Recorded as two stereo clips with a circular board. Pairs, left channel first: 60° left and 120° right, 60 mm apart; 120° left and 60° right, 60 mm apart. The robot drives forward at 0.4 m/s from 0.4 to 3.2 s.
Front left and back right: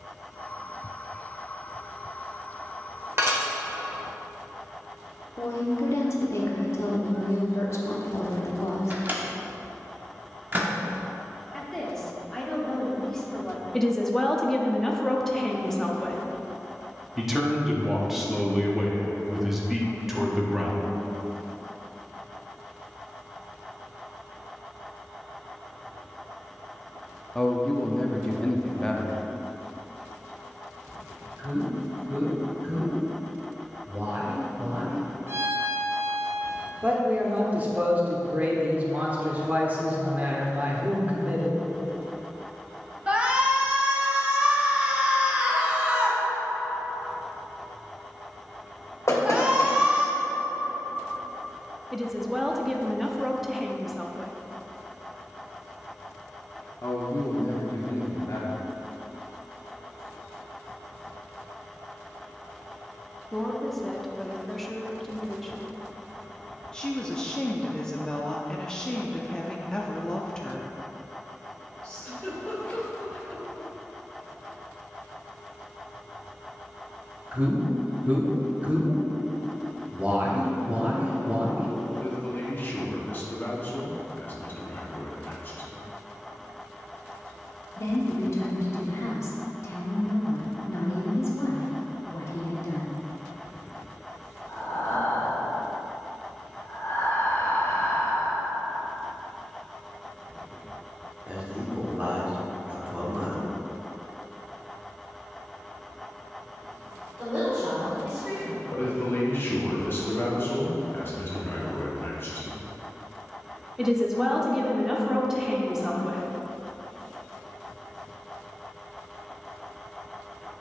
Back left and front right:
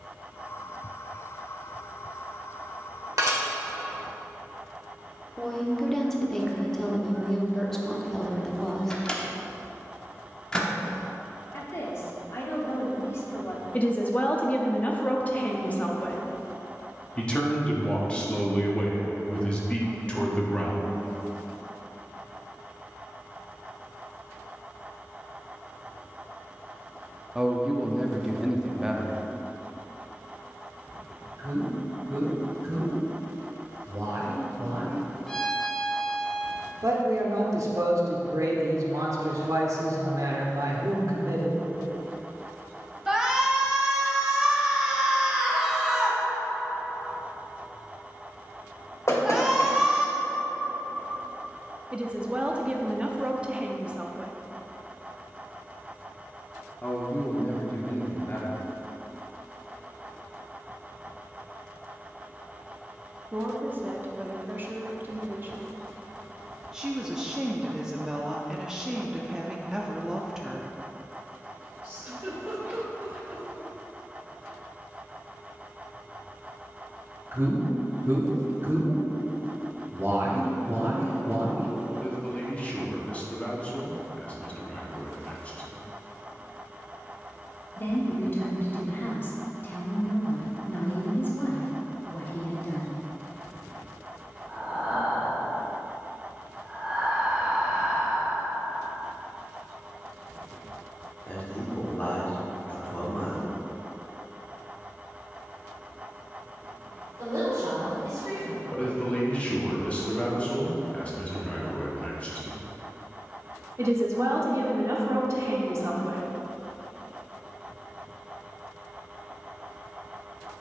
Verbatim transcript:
Or you can go down to the bakery and tell them you knew first what color it was. At this, I don't know at least for what. It is as well to give him enough rope to hang himself with. He turned and walked slowly away, with his feet toward the ground. Oh, you will never get anything back. Who? Who? Who? Why? Why? But we are not disposed to parade these monstrous vices, no matter by whom committed. It is as well to give him enough rope to hang himself with. Oh, you will never get anything back. Nora was set by the pressure of humiliation. She was ashamed of Isabella and ashamed of having ever loved her. Who? Who? Who? Why? Why? Why? Is the lady sure this is the Vavasor? Asked Mister Magor anxiously. Then he returned to the house, telling Nora, not even his wife, what he had done. As the old lies are twelve miles. The little child is stricken. But is the lady sure this is the Vavasor? Asked Mister Magor anxiously. It is as well to give him enough rope to hang himself with.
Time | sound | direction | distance
3.2 | dishes clattering | 80° right | 1.5 m
5.4 | a woman speaking | 40° left | 1.0 m
8.9 | a microwave | 165° right | 0.9 m
11.5 | a woman speaking | 145° left | 1.2 m
13.7 | a woman speaking | 140° left | 0.7 m
17.2 | a man speaking | 165° left | 1.1 m
27.4 | a man speaking | straight ahead | 0.6 m
31.4 | a man speaking | 75° right | 2 m
35.3 | a violin | 160° right | 0.9 m
36.8 | a man speaking | 60° right | 1.2 m
43.1 | a shout | 120° right | 1.1 m
49.1 | knocking | 90° left | 1.4 m
51.9 | a woman speaking | 40° right | 0.5 m
56.8 | a man speaking | 75° left | 0.9 m
63.3 | a woman speaking | 25° right | 0.8 m
66.7 | a woman speaking | 5° left | 0.6 m
71.8 | a giggle | 10° right | 2 m
77.3 | a man speaking | 70° right | 1.2 m
81.9 | a man speaking | 75° left | 1.0 m
87.8 | a woman speaking | 75° left | 1.3 m
94.5 | breathing | 10° left | 1.8 m
101.3 | a man speaking | straight behind | 1.6 m
107.2 | a woman speaking | 75° right | 1.7 m
108.7 | a man speaking | 65° left | 1.4 m
113.8 | a woman speaking | 40° right | 1.1 m